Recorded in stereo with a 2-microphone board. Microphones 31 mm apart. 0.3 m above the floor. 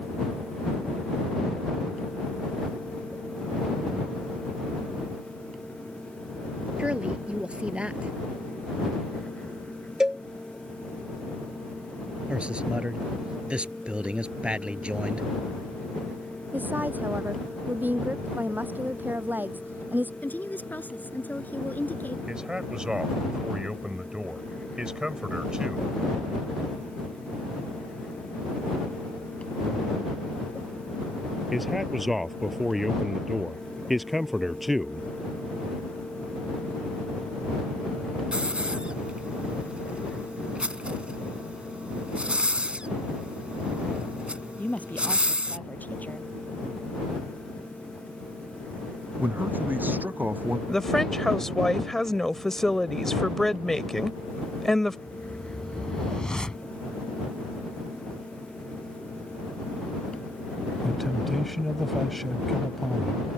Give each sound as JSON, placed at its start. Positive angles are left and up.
{"t": 6.8, "sound": "a woman speaking", "side_deg": -35}
{"t": 10.0, "sound": "a cowbell", "side_deg": -20}
{"t": 12.3, "sound": "a man speaking", "side_deg": -35}
{"t": 16.5, "sound": "a woman speaking", "side_deg": -80}
{"t": 20.2, "sound": "a woman speaking", "side_deg": 70}
{"t": 22.3, "sound": "a man speaking", "side_deg": -25}
{"t": 31.5, "sound": "a man speaking", "side_deg": -5}
{"t": 38.3, "sound": "a hiss", "side_deg": -40}
{"t": 44.6, "sound": "a woman speaking", "side_deg": 60}
{"t": 49.2, "sound": "a man speaking", "side_deg": -80}
{"t": 50.7, "sound": "a woman speaking", "side_deg": 15}
{"t": 55.1, "sound": "a whoosh", "side_deg": 25}
{"t": 60.8, "sound": "a man speaking", "side_deg": 5}